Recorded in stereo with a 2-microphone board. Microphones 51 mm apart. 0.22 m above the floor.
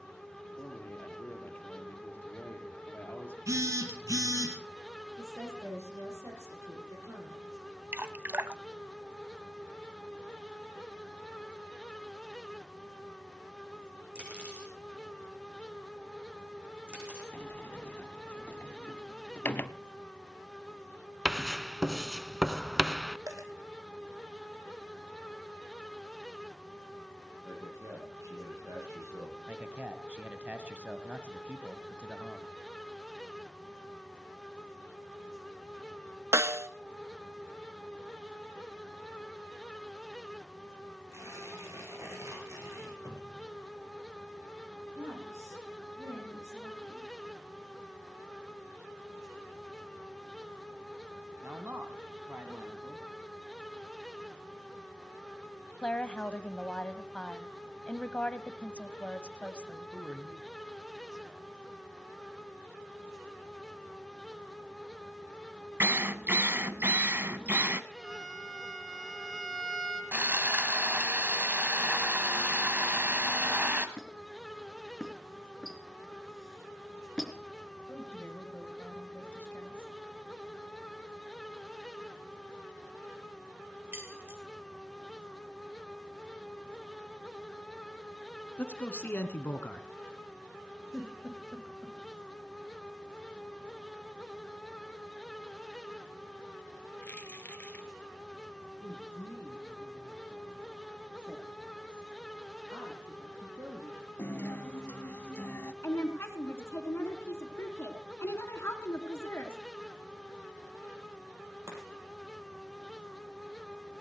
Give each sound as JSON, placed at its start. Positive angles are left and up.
{"t": 0.6, "sound": "a man speaking", "side_deg": 30, "distance_m": 5.5}
{"t": 3.5, "sound": "a phone buzzing", "side_deg": -75, "distance_m": 2.5}
{"t": 5.2, "sound": "a woman speaking", "side_deg": -75, "distance_m": 7.5}
{"t": 7.9, "sound": "dripping", "side_deg": -40, "distance_m": 0.8}
{"t": 14.2, "sound": "cutlery clinking", "side_deg": -20, "distance_m": 6.5}
{"t": 17.3, "sound": "a sliding door", "side_deg": 40, "distance_m": 0.8}
{"t": 21.2, "sound": "writing", "side_deg": -10, "distance_m": 0.7}
{"t": 23.3, "sound": "a dropped coin", "side_deg": -85, "distance_m": 2.0}
{"t": 27.4, "sound": "a man speaking", "side_deg": -75, "distance_m": 8.5}
{"t": 29.5, "sound": "a man speaking", "side_deg": -30, "distance_m": 1.1}
{"t": 36.3, "sound": "a snare drum", "side_deg": -65, "distance_m": 1.1}
{"t": 41.1, "sound": "tearing paper", "side_deg": -75, "distance_m": 9.5}
{"t": 43.0, "sound": "a cupboard door", "side_deg": -70, "distance_m": 4.5}
{"t": 45.0, "sound": "a woman speaking", "side_deg": -80, "distance_m": 9.0}
{"t": 51.4, "sound": "a man speaking", "side_deg": -40, "distance_m": 1.5}
{"t": 55.8, "sound": "a woman speaking", "side_deg": 25, "distance_m": 1.0}
{"t": 59.9, "sound": "a man speaking", "side_deg": 20, "distance_m": 1.1}
{"t": 65.8, "sound": "a drill", "side_deg": -45, "distance_m": 0.8}
{"t": 67.9, "sound": "a violin", "side_deg": 5, "distance_m": 3.0}
{"t": 70.1, "sound": "sawing", "side_deg": -35, "distance_m": 1.4}
{"t": 74.0, "sound": "a squeak", "side_deg": 5, "distance_m": 2.5}
{"t": 77.9, "sound": "a woman speaking", "side_deg": 40, "distance_m": 3.5}
{"t": 83.9, "sound": "keys jangling", "side_deg": -40, "distance_m": 3.0}
{"t": 88.6, "sound": "a man speaking", "side_deg": 40, "distance_m": 2.0}
{"t": 90.9, "sound": "a giggle", "side_deg": -5, "distance_m": 4.0}
{"t": 97.0, "sound": "keys jangling", "side_deg": 40, "distance_m": 2.0}
{"t": 98.8, "sound": "a woman speaking", "side_deg": -45, "distance_m": 3.5}
{"t": 104.2, "sound": "a guitar", "side_deg": 45, "distance_m": 0.9}
{"t": 105.8, "sound": "a woman speaking", "side_deg": 55, "distance_m": 3.0}
{"t": 111.7, "sound": "chopping", "side_deg": -60, "distance_m": 5.0}